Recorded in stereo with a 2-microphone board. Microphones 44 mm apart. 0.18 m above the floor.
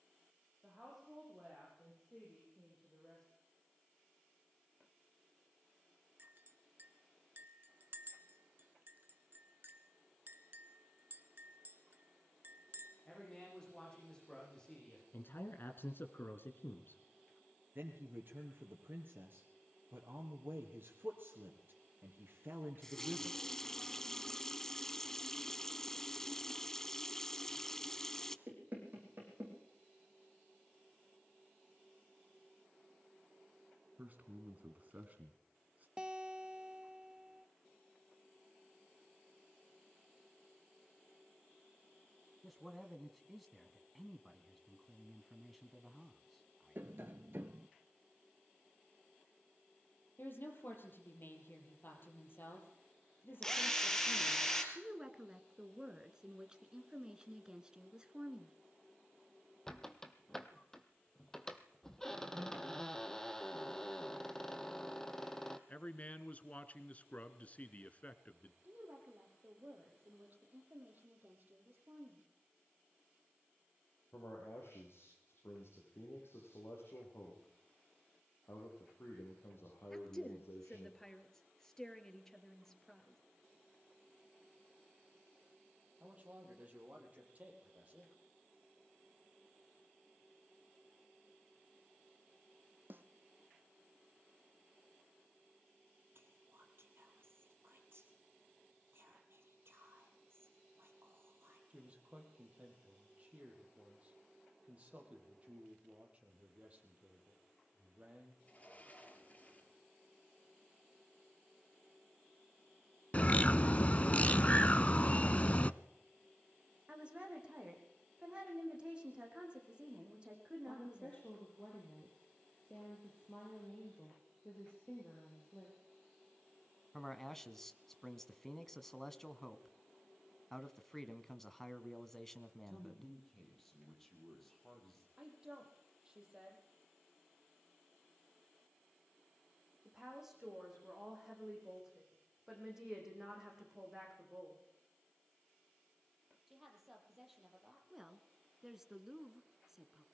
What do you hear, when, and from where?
0.6 s a woman speaking: 5° right (ahead or behind), 8.5 m; by 3.2 s 10° left (ahead or behind), 8 m
6.2 s a clink: 45° right (ahead or behind), 1.4 m
13.1 s a man speaking: 15° left (ahead or behind), 10 m
15.1 s a man speaking: 55° left (ahead or behind), 2 m
17.8 s a man speaking: 50° right (ahead or behind), 3 m
22.8 s a running tap: 10° left (ahead or behind), 0.8 m
28.5 s knocking: 40° right (ahead or behind), 6 m
34.0 s a man speaking: 35° right (ahead or behind), 2 m
36.0 s a guitar: 20° right (ahead or behind), 0.6 m
42.4 s a man speaking: centre (ahead or behind), 1.3 m
46.8 s tapping: 55° right (ahead or behind), 1.2 m
50.2 s a woman speaking: 50° left (ahead or behind), 5.5 m
53.4 s a drill: 10° left (ahead or behind), 3.5 m
54.7 s a woman speaking: 15° right (ahead or behind), 2 m
59.7 s a squeak: 10° left (ahead or behind), 1.4 m
65.7 s a man speaking: 35° left (ahead or behind), 1.8 m
68.6 s a woman speaking: 45° right (ahead or behind), 6.5 m
74.1 s a man speaking: 60° left (ahead or behind), 6.5 m
79.9 s a woman speaking: 10° left (ahead or behind), 3 m
86.0 s a man speaking: 30° right (ahead or behind), 6 m
92.9 s a snare drum: 50° right (ahead or behind), 1.6 m
96.1 s whispering: 60° right (ahead or behind), 4.5 m
101.7 s a man speaking: 30° right (ahead or behind), 5.5 m
108.4 s a sliding door: 35° left (ahead or behind), 4 m
113.1 s a bird: 35° left (ahead or behind), 0.6 m
116.9 s a woman speaking: 25° right (ahead or behind), 8 m
120.7 s a woman speaking: 25° left (ahead or behind), 5.5 m
126.9 s a man speaking: 10° left (ahead or behind), 1.4 m
132.7 s a man speaking: 5° left (ahead or behind), 6.5 m
135.2 s a woman speaking: 20° right (ahead or behind), 6 m
139.8 s a woman speaking: 10° right (ahead or behind), 8.5 m
146.5 s a woman speaking: 5° right (ahead or behind), 5.5 m
147.9 s a woman speaking: 10° right (ahead or behind), 1.9 m